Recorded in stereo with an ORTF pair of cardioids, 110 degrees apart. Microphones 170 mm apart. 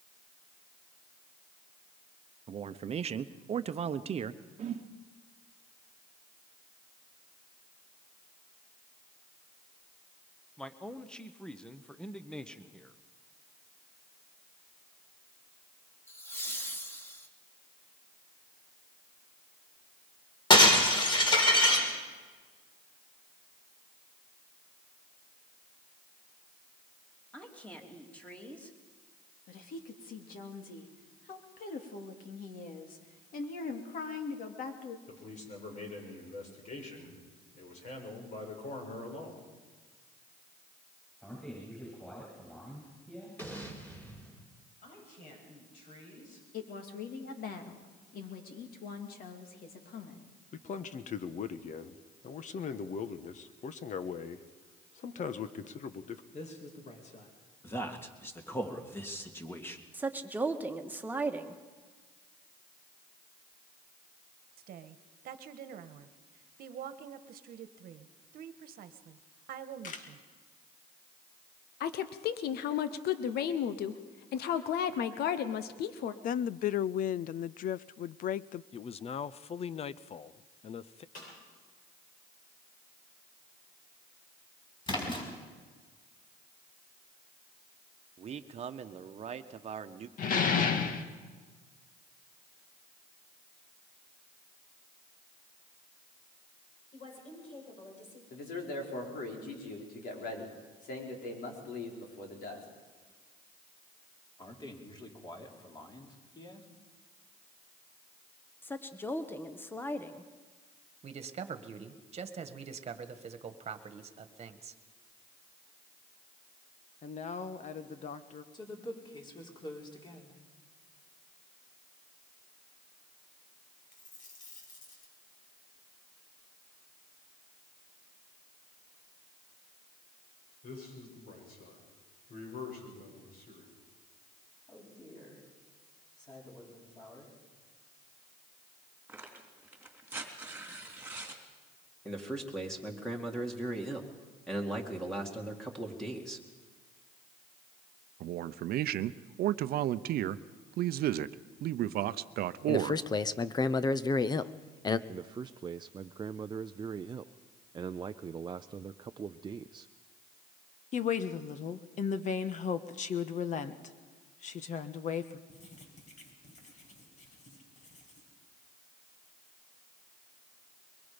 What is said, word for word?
For more information or to volunteer, my own chief reason for indignation here. I can't eat trees, but if he could see Jonesy, how pitiful looking he is, and hear him crying to go back to his... The police never made any investigation. It was handled by the coroner alone. Aren't they an usually quiet line? Yeah. I can't eat trees. It was really a battle, in which each one chose his opponent. We plunged into the wood again, and we're soon in the wilderness, forcing our way, sometimes with considerable difficulty. This is the bright side. That is the core of this situation. Such jolting and sliding. Stay. That's your dinner hour. Be walking up the street at three. Three precisely. I will meet you. I kept thinking how much good the rain will do, and how glad my garden must be for it. Then the bitter wind and the drift would break the... It was now fully nightfall, and a thick... We come in the right of our new... He was incapable of deceiving. The visitors therefore hurried Jiju to get ready, saying that they must leave before the dusk. Aren't they usually quiet for lions? He asked. Such jolting and sliding. We discover beauty just as we discover the physical properties of things. And now, added the doctor, so the bookcase was closed again. This is the bright side. The reverse is not less serious. Oh dear. Sighed the woodland flower. In the first place, my grandmother is very ill, and unlikely to last another couple of days. For more information, or to volunteer, please visit LibriVox dot org. In the first place, my grandmother is very ill, and... In the first place, my grandmother is very ill, and unlikely to last another couple of days. He waited a little, in the vain hope that she would relent. She turned away from him.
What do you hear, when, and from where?
2.5 s a man speaking: 40° right, 1.0 m
4.6 s a whoosh: 40° right, 1.2 m
10.6 s a man speaking: 5° left, 1.1 m
16.1 s laughter: 15° left, 2.5 m
20.5 s breaking glass: 30° left, 4.5 m
27.3 s a woman speaking: 5° left, 3 m
29.5 s a woman speaking: 55° left, 3 m
35.1 s a man speaking: 45° left, 6.5 m
41.2 s a man speaking: 5° left, 8.5 m
43.4 s an explosion: 10° left, 4.5 m
44.8 s a woman speaking: 55° left, 9 m
46.5 s a woman speaking: 60° left, 3 m
50.5 s a man speaking: 50° left, 1.3 m
56.3 s a man speaking: 40° left, 3 m
57.6 s a man speaking: 15° left, 2.5 m
59.9 s a woman speaking: 10° right, 1.7 m
64.6 s a woman speaking: 65° right, 1.4 m
69.8 s a camera shutter: 50° left, 2.0 m
71.8 s a woman speaking: 70° left, 1.0 m
76.2 s a woman speaking: 55° left, 0.5 m
78.7 s a man speaking: 40° left, 0.7 m
81.2 s a snare drum: 55° left, 8.5 m
84.9 s a splash: 30° left, 5.5 m
88.2 s a man speaking: 40° right, 1.2 m
90.2 s a door slam: 55° left, 1.7 m
96.9 s a woman speaking: 40° left, 9 m
98.3 s a man speaking: 65° left, 5 m
104.4 s a man speaking: 25° left, 3.5 m
108.6 s a woman speaking: 10° left, 1.2 m
111.0 s a man speaking: 40° right, 1.7 m
117.0 s a man speaking: 45° left, 1.5 m
118.5 s a woman speaking: 25° left, 4 m
123.9 s a dropped coin: 55° left, 5 m
130.6 s a man speaking: 60° left, 8 m
134.7 s a man speaking: 25° left, 9.5 m
139.1 s tearing paper: 10° right, 3.5 m
142.1 s a man speaking: 5° left, 2.5 m
148.2 s a man speaking: 65° right, 0.8 m
152.7 s a man speaking: 25° left, 0.8 m
155.1 s a man speaking: 25° right, 0.5 m
160.9 s a woman speaking: 50° left, 1.4 m
165.5 s writing: 50° left, 4.5 m